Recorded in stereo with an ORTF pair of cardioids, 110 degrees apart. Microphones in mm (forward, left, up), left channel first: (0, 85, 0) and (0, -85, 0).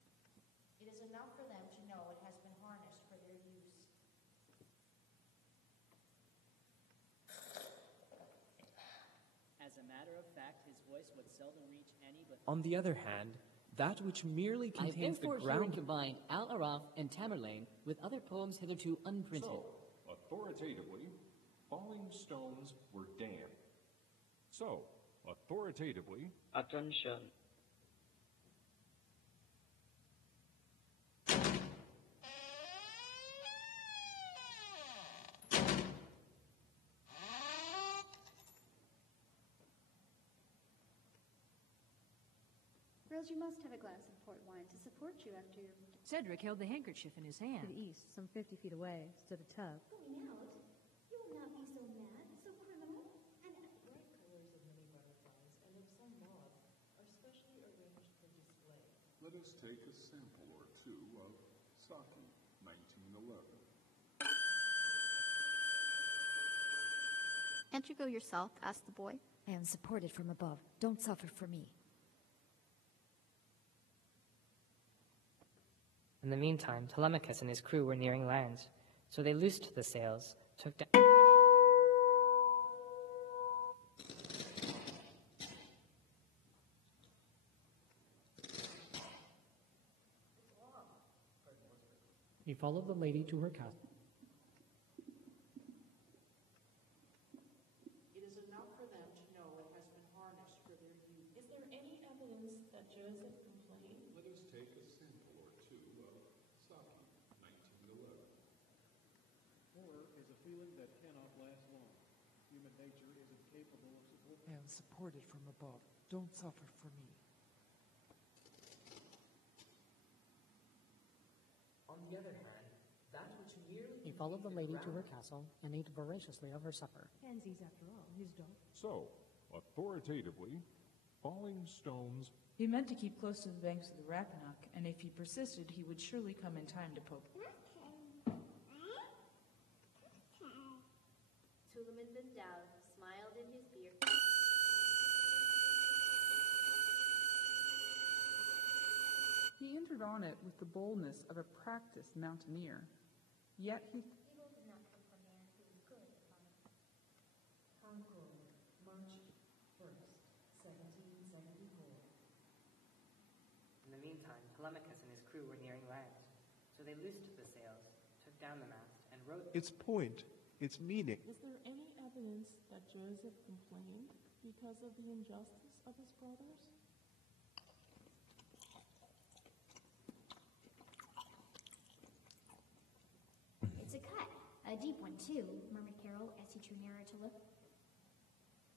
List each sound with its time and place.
0.8 s a woman speaking: 50° left, 8 m
7.3 s a gasp: 55° left, 5 m
9.6 s a man speaking: 55° right, 2.5 m
12.5 s a man speaking: 35° right, 1.0 m
14.8 s a man speaking: 30° right, 1.1 m
19.3 s a man speaking: 35° right, 3 m
24.5 s a man speaking: 50° right, 0.8 m
26.5 s a man speaking: 35° left, 0.5 m
31.3 s a door slam: 50° left, 1.4 m
38.1 s a dropped coin: 30° left, 5 m
43.1 s a woman speaking: 5° right, 3.5 m
46.1 s a woman speaking: 65° right, 0.7 m
47.6 s a woman speaking: 15° left, 0.6 m
49.9 s a woman speaking: 50° right, 7.5 m
53.8 s a woman speaking: 40° left, 7 m
59.2 s a man speaking: 20° right, 4 m
64.2 s a violin: 10° left, 0.7 m
67.7 s a woman speaking: 5° right, 0.5 m
69.5 s a woman speaking: 60° left, 0.6 m
76.2 s a man speaking: 35° right, 0.7 m
80.9 s a guitar: 45° left, 0.6 m
84.0 s tape being pulled: 30° left, 9 m
90.4 s a man speaking: 20° right, 8.5 m
92.5 s a man speaking: 55° right, 1.1 m
93.8 s boiling: 50° right, 3.5 m
98.1 s a woman speaking: 50° right, 5 m
101.3 s a woman speaking: 40° right, 7 m
104.1 s a man speaking: 65° right, 5.5 m
109.7 s a man speaking: 50° left, 3 m
114.5 s a woman speaking: 5° left, 1.4 m
118.4 s tape being pulled: 55° left, 5.5 m
121.9 s a man speaking: 25° left, 7.5 m
124.0 s a man speaking: 25° left, 0.9 m
127.2 s a woman speaking: 50° left, 1.9 m
128.8 s a man speaking: 35° left, 0.8 m
132.6 s a woman speaking: 60° left, 2 m
137.3 s a child speaking: 35° left, 1.5 m
141.7 s a woman speaking: 5° left, 5.5 m
144.0 s a violin: 40° right, 0.8 m
149.6 s a woman speaking: 25° left, 1.4 m
154.2 s a woman speaking: 10° right, 7.5 m
157.8 s a woman speaking: 25° right, 8 m
163.8 s a man speaking: 10° right, 5 m
169.5 s a man speaking: 45° left, 0.9 m
171.3 s a woman speaking: 25° right, 2 m
177.6 s chewing: 35° left, 2 m
183.8 s a woman speaking: 60° left, 3 m